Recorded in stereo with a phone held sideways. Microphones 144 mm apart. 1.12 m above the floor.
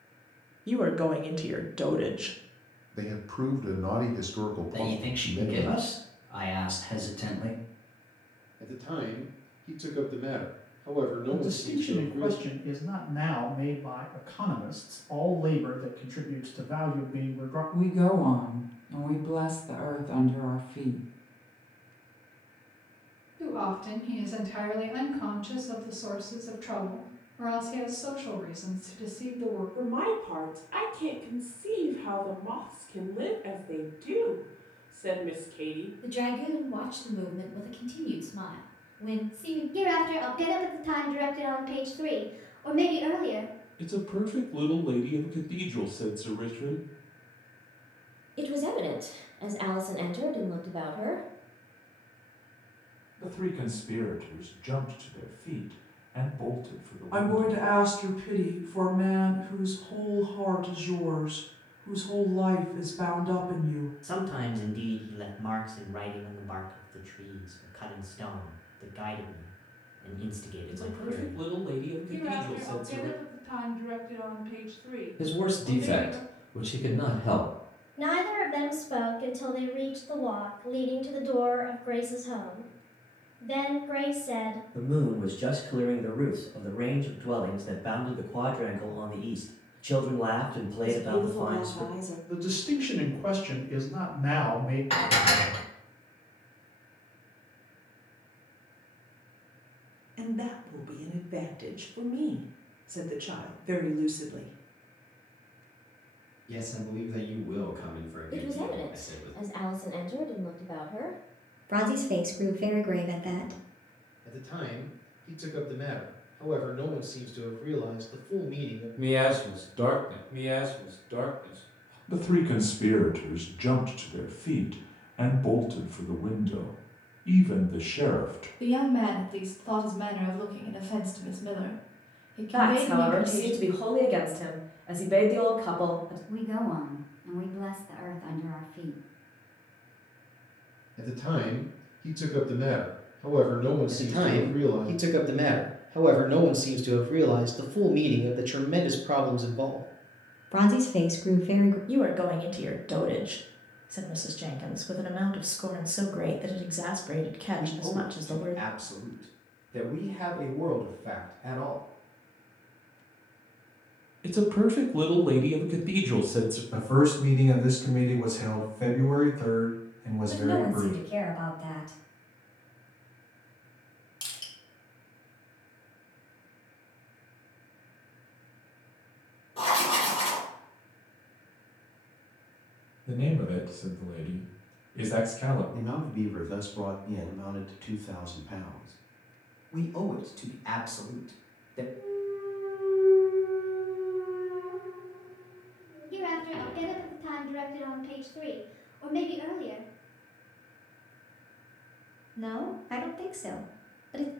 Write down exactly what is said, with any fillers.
You are going into your dotage. They have proved a naughty historical point. That you think she can give us? I asked hesitantly. At the time, he took up the matter. However, no the distinction in question is not now made by economists. All labor that contributes to value being regarded. We go on, and we bless the earth under our feet. Too often he is entirely unconscious of the sources of trouble, or else he has social reasons to deceive the world. For my part, I can't conceive how the moths can live as they do, said Miss Katie. The dragoon watched the movement with a continued smile. When, see, hereafter I'll get up at the time directed on page three, or maybe earlier. It's a perfect little lady of a cathedral, said Sir Richmond. It was evident, as Allison entered and looked about her. The three conspirators jumped to their feet and bolted for the window. I'm going to ask your pity for a man whose whole heart is yours, whose whole life is bound up in you. Sometimes, indeed, he left marks in writing on the bark of the trees or cut in stone that guided me and instigated my fury. It's a perfect little lady of the cathedral, said Sir Richmond. At the time directed on page three. His worst defect, which he could not help. Neither of them spoke until they reached the walk leading to the door of Grace's home. Then Grace said, the moon was just clearing the roofs of the range of dwellings that bounded the quadrangle on the east. Children laughed and played it's about the fine street. The distinction in question is not now made. And that will be an advantage for me, said the child very lucidly. Yes, I believe that you will come in for a good It was deal, evident, as Allison entered and looked about her. Bronzy's face grew very grave at that. At the time, he took up the matter. However, no one seems to have realized the full meaning of miasmas, darkness, miasmas, darkness. The three conspirators jumped to their feet and bolted for the window. Even the sheriff. The young man, at least, thought his manner of looking an offense to Miss Miller. Facts, however, seemed to be wholly against him, as he bade the old couple. We go on, and we bless the earth under our feet. At the time, he took up the matter. However, no one seems to have realized. He took up the matter. However, no one seems to have realized the full meaning of the tremendous problems involved. Bronzy's face grew very. You are going into your dotage, said Missus Jenkins, with an amount of scorn so great that it exasperated Ketch as much as the word absolute. That we have a world of fact at all. It's a perfect little lady of a cathedral, said Sir. The first meeting of this committee was held February third and was but very no one brief. Seemed to care about that. The name of it, said the lady, is Excalibur. The amount of beaver thus brought in amounted to two thousand pounds. We owe it to the absolute. That Hereafter, I'll get it at the time directed on page three, or maybe earlier. No, I don't think so. But it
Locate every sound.
0.7 s a woman speaking: 5° right (ahead or behind), 0.5 m
2.9 s a man speaking: 25° right (ahead or behind), 0.6 m
4.7 s a man speaking: 10° left (ahead or behind), 1.1 m
8.6 s a man speaking: 40° right (ahead or behind), 0.8 m
11.3 s a man speaking: 25° left (ahead or behind), 1.6 m
17.7 s a woman speaking: 35° left (ahead or behind), 0.7 m
23.4 s a woman speaking: 5° left (ahead or behind), 1.5 m
29.8 s a woman speaking: 80° right, 0.9 m
36.0 s a woman speaking: 55° left (ahead or behind), 0.8 m
39.7 s a woman speaking: 70° right (ahead or behind), 0.8 m
43.8 s a man speaking: 35° left (ahead or behind), 0.9 m
48.4 s a woman speaking: 40° right (ahead or behind), 0.6 m
53.2 s a man speaking: 20° left (ahead or behind), 1.3 m
57.1 s a woman speaking: 15° left (ahead or behind), 1.6 m
64.0 s a man speaking: centre (ahead or behind), 1.0 m
70.7 s a man speaking: centre (ahead or behind), 1.4 m
72.1 s a woman speaking: 70° right (ahead or behind), 0.8 m
75.2 s a man speaking: 50° left (ahead or behind), 0.6 m
78.0 s a woman speaking: 45° left (ahead or behind), 0.8 m
84.7 s a man speaking: 30° left (ahead or behind), 1.5 m
90.8 s a woman speaking: 50° left (ahead or behind), 0.9 m
92.3 s a man speaking: 5° left (ahead or behind), 1.5 m
94.9 s dishes clattering: 45° left (ahead or behind), 0.7 m
100.2 s a woman speaking: 75° right (ahead or behind), 0.7 m
106.5 s a man speaking: 20° left (ahead or behind), 1.3 m
108.3 s a woman speaking: 25° left (ahead or behind), 1.0 m
111.7 s a woman speaking: 80° right, 0.6 m
114.2 s a man speaking: 15° left (ahead or behind), 1.4 m
119.0 s a man speaking: 30° right (ahead or behind), 0.5 m
120.3 s a man speaking: 75° right (ahead or behind), 0.8 m
122.1 s a man speaking: 45° left (ahead or behind), 0.8 m
128.6 s a woman speaking: 40° left (ahead or behind), 0.9 m
132.5 s a woman speaking: 5° right (ahead or behind), 0.5 m
136.3 s a woman speaking: 10° right (ahead or behind), 0.6 m
141.0 s a man speaking: 60° left (ahead or behind), 1.6 m
143.9 s a man speaking: 65° right (ahead or behind), 0.5 m
150.5 s a woman speaking: 50° left (ahead or behind), 0.5 m
151.9 s a woman speaking: 10° right (ahead or behind), 0.5 m
157.6 s a man speaking: 55° right (ahead or behind), 1.0 m
164.2 s a man speaking: 15° right (ahead or behind), 0.5 m
166.7 s a man speaking: 20° left (ahead or behind), 1.4 m
170.3 s a woman speaking: 25° left (ahead or behind), 1.4 m
174.2 s crushing: 30° left (ahead or behind), 0.6 m
179.6 s writing: 40° left (ahead or behind), 0.7 m
183.1 s a man speaking: 20° left (ahead or behind), 1.5 m
185.7 s a man speaking: 20° left (ahead or behind), 1.0 m
189.7 s a man speaking: 20° left (ahead or behind), 1.3 m
191.9 s a clunk: centre (ahead or behind), 1.0 m
196.1 s a woman speaking: 50° left (ahead or behind), 0.5 m
202.4 s a woman speaking: centre (ahead or behind), 0.7 m